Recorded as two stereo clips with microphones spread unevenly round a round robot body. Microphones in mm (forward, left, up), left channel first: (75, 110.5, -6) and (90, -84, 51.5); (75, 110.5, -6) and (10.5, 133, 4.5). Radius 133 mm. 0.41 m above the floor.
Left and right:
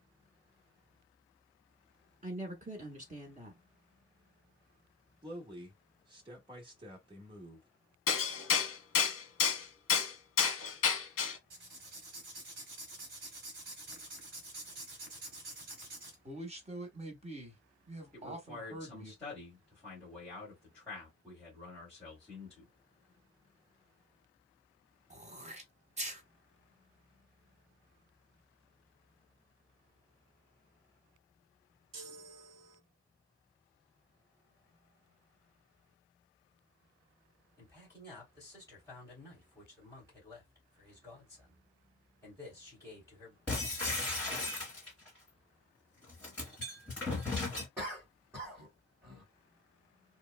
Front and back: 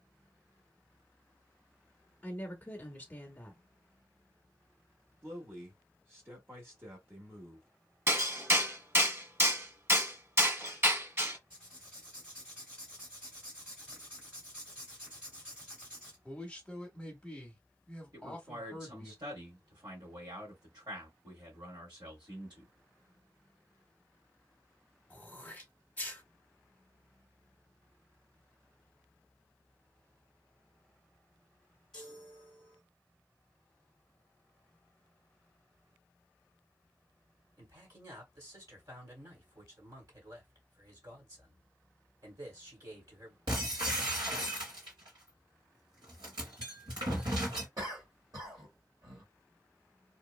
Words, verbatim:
I never could understand that. Slowly, step by step, they move. Foolish though it may be, you have it often required heard some me. study to find a way out of the trap we had run ourselves into. In packing up, the sister found a knife which the monk had left for his godson, and this she gave to her.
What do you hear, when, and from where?
2.2 s a woman speaking: 30° right, 1.1 m
5.2 s a man speaking: 160° right, 0.9 m
8.1 s hammering: 105° left, 1.2 m
11.5 s writing: 120° right, 1.5 m
16.2 s a man speaking: 35° right, 0.9 m
18.1 s a man speaking: 170° left, 1.4 m
25.1 s throat clearing: 30° right, 0.9 m
31.9 s a chime: 100° right, 0.9 m
37.6 s a man speaking: 155° left, 2.5 m
43.5 s breaking glass: straight behind, 1.5 m
47.8 s a cough: straight behind, 1.9 m